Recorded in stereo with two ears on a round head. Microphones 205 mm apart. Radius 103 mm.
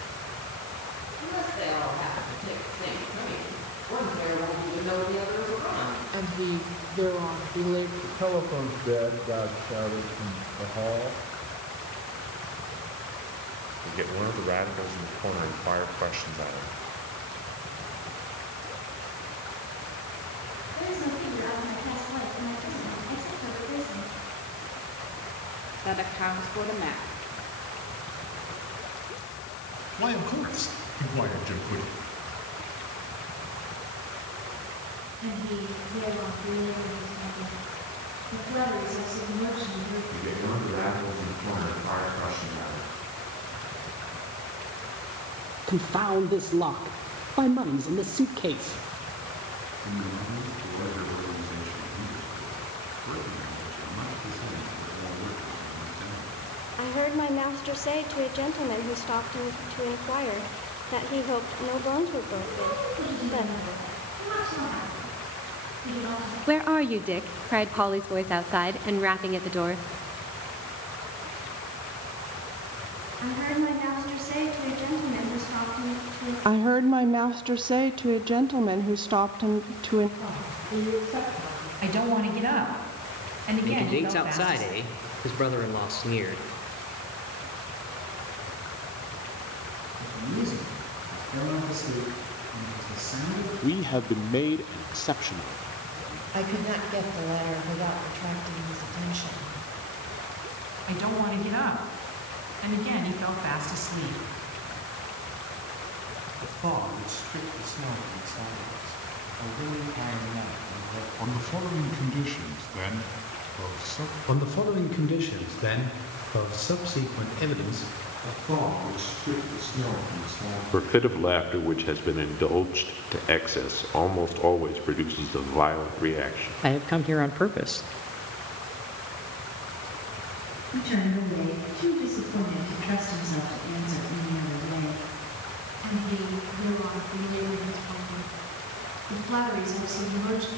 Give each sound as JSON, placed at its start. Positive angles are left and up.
{"t": 1.2, "sound": "a woman speaking", "side_deg": 25, "distance_m": 8.5}
{"t": 6.1, "sound": "a woman speaking", "side_deg": -20, "distance_m": 1.8}
{"t": 8.0, "sound": "a man speaking", "side_deg": -20, "distance_m": 1.8}
{"t": 13.8, "sound": "a man speaking", "side_deg": -40, "distance_m": 1.8}
{"t": 20.8, "sound": "a woman speaking", "side_deg": 60, "distance_m": 3.5}
{"t": 25.9, "sound": "a woman speaking", "side_deg": 35, "distance_m": 1.4}
{"t": 30.0, "sound": "a man speaking", "side_deg": 55, "distance_m": 3.5}
{"t": 35.2, "sound": "a woman speaking", "side_deg": -55, "distance_m": 6.5}
{"t": 40.1, "sound": "a man speaking", "side_deg": -50, "distance_m": 6.5}
{"t": 45.7, "sound": "a man speaking", "side_deg": -20, "distance_m": 0.9}
{"t": 49.8, "sound": "a man speaking", "side_deg": -65, "distance_m": 4.5}
{"t": 56.8, "sound": "a woman speaking", "side_deg": 25, "distance_m": 1.4}
{"t": 62.4, "sound": "a woman speaking", "side_deg": -65, "distance_m": 5.5}
{"t": 66.5, "sound": "a woman speaking", "side_deg": -10, "distance_m": 0.7}
{"t": 73.2, "sound": "a woman speaking", "side_deg": -40, "distance_m": 5.0}
{"t": 76.5, "sound": "a woman speaking", "side_deg": -20, "distance_m": 0.8}
{"t": 80.2, "sound": "a woman speaking", "side_deg": -15, "distance_m": 8.5}
{"t": 81.8, "sound": "a woman speaking", "side_deg": -40, "distance_m": 4.0}
{"t": 83.6, "sound": "a man speaking", "side_deg": 40, "distance_m": 1.8}
{"t": 90.0, "sound": "a man speaking", "side_deg": -80, "distance_m": 5.5}
{"t": 93.6, "sound": "a man speaking", "side_deg": 15, "distance_m": 0.7}
{"t": 96.3, "sound": "a woman speaking", "side_deg": -35, "distance_m": 3.0}
{"t": 100.9, "sound": "a woman speaking", "side_deg": -60, "distance_m": 3.5}
{"t": 106.4, "sound": "a man speaking", "side_deg": -35, "distance_m": 3.5}
{"t": 111.2, "sound": "a man speaking", "side_deg": 0, "distance_m": 3.0}
{"t": 114.3, "sound": "a man speaking", "side_deg": 60, "distance_m": 1.9}
{"t": 118.2, "sound": "a man speaking", "side_deg": -30, "distance_m": 7.0}
{"t": 120.7, "sound": "a man speaking", "side_deg": 10, "distance_m": 1.5}
{"t": 126.6, "sound": "a man speaking", "side_deg": 0, "distance_m": 0.8}
{"t": 130.7, "sound": "a woman speaking", "side_deg": 45, "distance_m": 8.5}
{"t": 135.8, "sound": "a woman speaking", "side_deg": -65, "distance_m": 5.0}